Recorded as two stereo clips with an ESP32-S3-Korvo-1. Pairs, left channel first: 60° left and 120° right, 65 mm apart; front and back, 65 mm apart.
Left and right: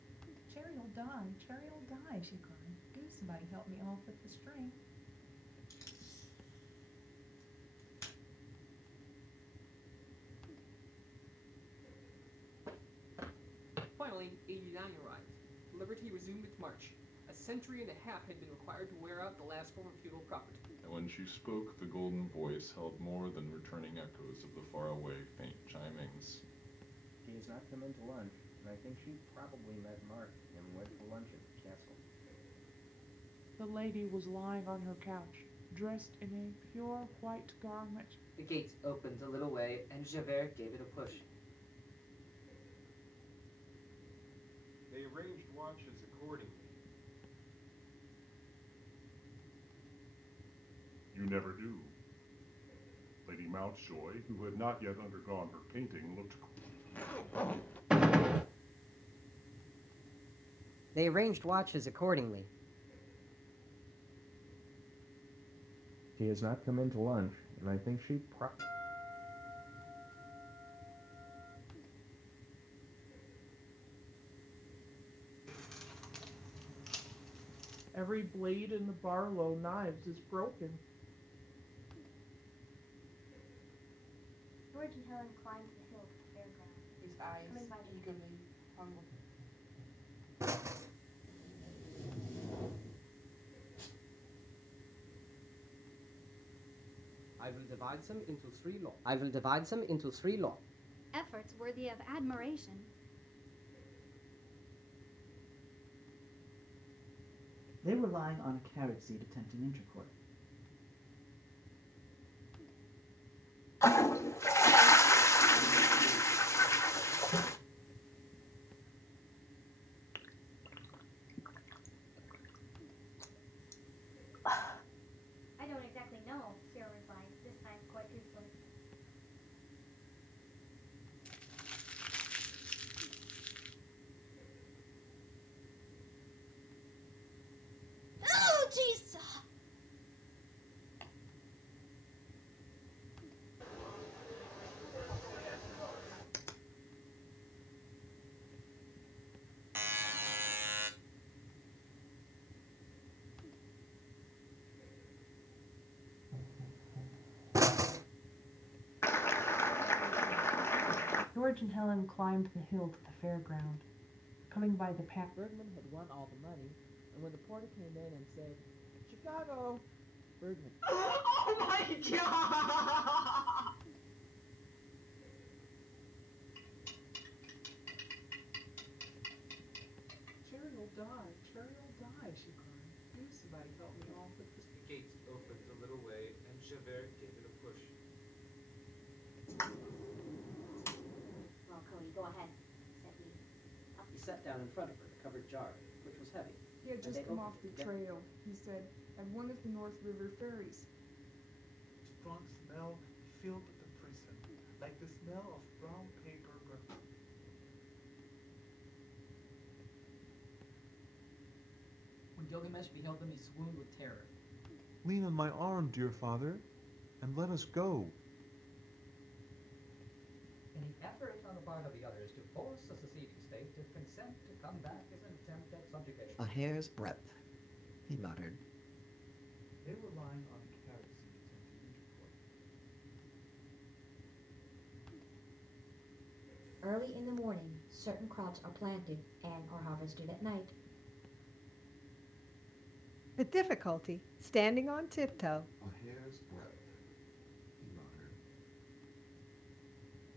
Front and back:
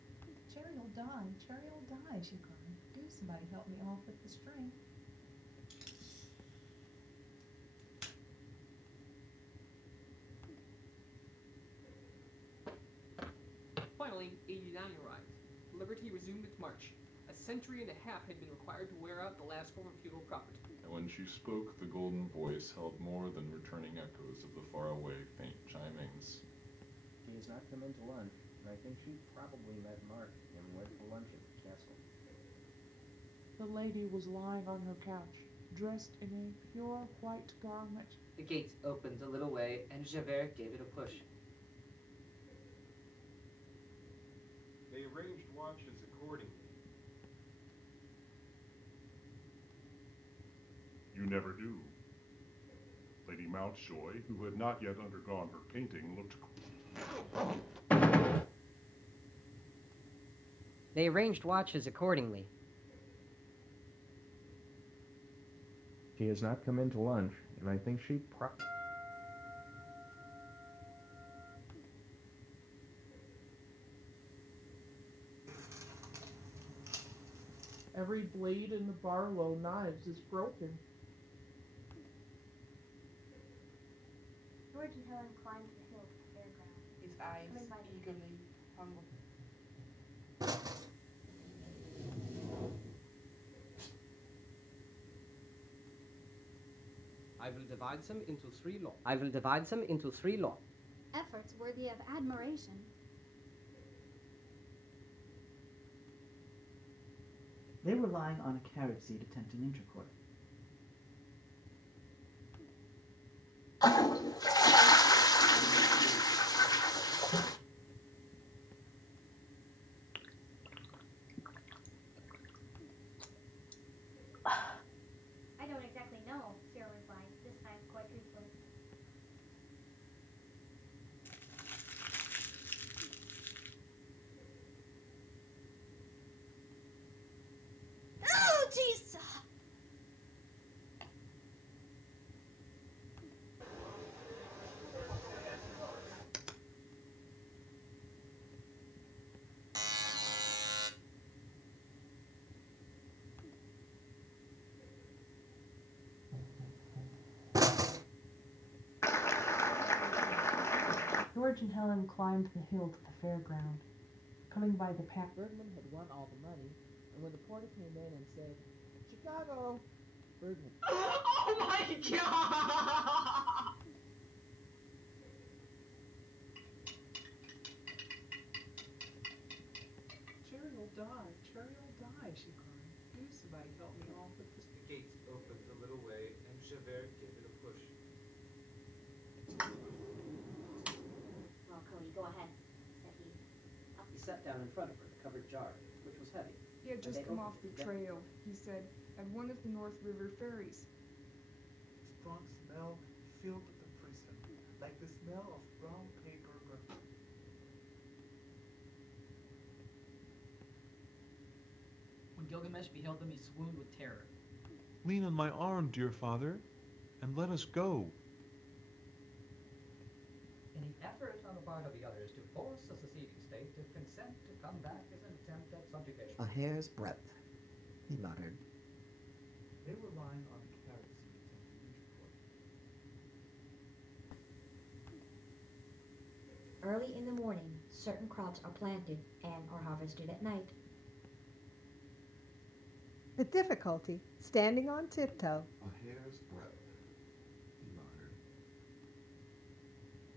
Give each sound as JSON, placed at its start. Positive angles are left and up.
{"t": 0.5, "sound": "a woman speaking", "azimuth_deg": 175, "distance_m": 2.0}
{"t": 5.7, "sound": "tape being pulled", "azimuth_deg": 100, "distance_m": 4.5}
{"t": 12.7, "sound": "footsteps", "azimuth_deg": -90, "distance_m": 2.5}
{"t": 14.0, "sound": "a man speaking", "azimuth_deg": -65, "distance_m": 1.9}
{"t": 20.8, "sound": "a man speaking", "azimuth_deg": 120, "distance_m": 2.5}
{"t": 27.2, "sound": "a man speaking", "azimuth_deg": 180, "distance_m": 1.6}
{"t": 33.6, "sound": "a woman speaking", "azimuth_deg": 170, "distance_m": 1.4}
{"t": 38.4, "sound": "a man speaking", "azimuth_deg": 105, "distance_m": 3.0}
{"t": 44.9, "sound": "a man speaking", "azimuth_deg": -65, "distance_m": 3.0}
{"t": 51.1, "sound": "a man speaking", "azimuth_deg": -75, "distance_m": 1.6}
{"t": 56.6, "sound": "a zipper", "azimuth_deg": 105, "distance_m": 1.1}
{"t": 57.9, "sound": "a gunshot", "azimuth_deg": -55, "distance_m": 1.1}
{"t": 61.0, "sound": "a man speaking", "azimuth_deg": -120, "distance_m": 0.6}
{"t": 66.2, "sound": "a man speaking", "azimuth_deg": -100, "distance_m": 0.7}
{"t": 68.6, "sound": "a guitar", "azimuth_deg": 100, "distance_m": 5.5}
{"t": 75.5, "sound": "keys jangling", "azimuth_deg": 145, "distance_m": 1.3}
{"t": 77.9, "sound": "a woman speaking", "azimuth_deg": 165, "distance_m": 1.3}
{"t": 84.7, "sound": "a woman speaking", "azimuth_deg": 130, "distance_m": 4.5}
{"t": 87.0, "sound": "a woman speaking", "azimuth_deg": -100, "distance_m": 3.5}
{"t": 89.1, "sound": "a pop", "azimuth_deg": -165, "distance_m": 0.7}
{"t": 91.3, "sound": "tape being pulled", "azimuth_deg": 120, "distance_m": 5.0}
{"t": 97.4, "sound": "a man speaking", "azimuth_deg": -90, "distance_m": 1.0}
{"t": 99.0, "sound": "a man speaking", "azimuth_deg": -125, "distance_m": 0.9}
{"t": 101.1, "sound": "a woman speaking", "azimuth_deg": 165, "distance_m": 1.1}
{"t": 107.8, "sound": "a man speaking", "azimuth_deg": -75, "distance_m": 1.8}
{"t": 113.8, "sound": "a toilet flushing", "azimuth_deg": 15, "distance_m": 0.7}
{"t": 120.2, "sound": "a gasp", "azimuth_deg": 60, "distance_m": 0.8}
{"t": 125.6, "sound": "a woman speaking", "azimuth_deg": 120, "distance_m": 4.0}
{"t": 131.2, "sound": "crumpling", "azimuth_deg": 5, "distance_m": 0.6}
{"t": 138.2, "sound": "a shout", "azimuth_deg": -135, "distance_m": 1.2}
{"t": 141.0, "sound": "tapping", "azimuth_deg": 25, "distance_m": 1.6}
{"t": 143.6, "sound": "frying", "azimuth_deg": 125, "distance_m": 5.0}
{"t": 146.3, "sound": "a finger snap", "azimuth_deg": 105, "distance_m": 0.9}
{"t": 149.8, "sound": "a buzzer", "azimuth_deg": -175, "distance_m": 1.0}
{"t": 156.3, "sound": "a pop", "azimuth_deg": -155, "distance_m": 0.6}
{"t": 159.0, "sound": "a clap", "azimuth_deg": 25, "distance_m": 0.9}
{"t": 161.3, "sound": "a woman speaking", "azimuth_deg": -25, "distance_m": 1.4}
{"t": 165.4, "sound": "a woman speaking", "azimuth_deg": 170, "distance_m": 0.8}
{"t": 170.8, "sound": "laughter", "azimuth_deg": 110, "distance_m": 1.2}
{"t": 176.6, "sound": "cutlery clinking", "azimuth_deg": 115, "distance_m": 6.0}
{"t": 180.4, "sound": "a woman speaking", "azimuth_deg": 100, "distance_m": 5.0}
{"t": 184.8, "sound": "a man speaking", "azimuth_deg": 125, "distance_m": 4.0}
{"t": 189.5, "sound": "a pop", "azimuth_deg": 110, "distance_m": 1.0}
{"t": 191.7, "sound": "a woman speaking", "azimuth_deg": 115, "distance_m": 5.0}
{"t": 194.1, "sound": "a man speaking", "azimuth_deg": 120, "distance_m": 4.0}
{"t": 196.8, "sound": "a woman speaking", "azimuth_deg": -95, "distance_m": 1.8}
{"t": 202.0, "sound": "a man speaking", "azimuth_deg": 135, "distance_m": 3.5}
{"t": 206.9, "sound": "a drawer", "azimuth_deg": 110, "distance_m": 4.5}
{"t": 212.4, "sound": "a man speaking", "azimuth_deg": 80, "distance_m": 2.0}
{"t": 215.0, "sound": "a man speaking", "azimuth_deg": -95, "distance_m": 0.8}
{"t": 220.7, "sound": "a man speaking", "azimuth_deg": 100, "distance_m": 5.5}
{"t": 226.4, "sound": "a man speaking", "azimuth_deg": 145, "distance_m": 1.0}
{"t": 229.8, "sound": "a man speaking", "azimuth_deg": 125, "distance_m": 6.0}
{"t": 236.8, "sound": "a woman speaking", "azimuth_deg": -125, "distance_m": 2.0}
{"t": 243.4, "sound": "a woman speaking", "azimuth_deg": -30, "distance_m": 0.6}
{"t": 245.8, "sound": "a man speaking", "azimuth_deg": 115, "distance_m": 4.5}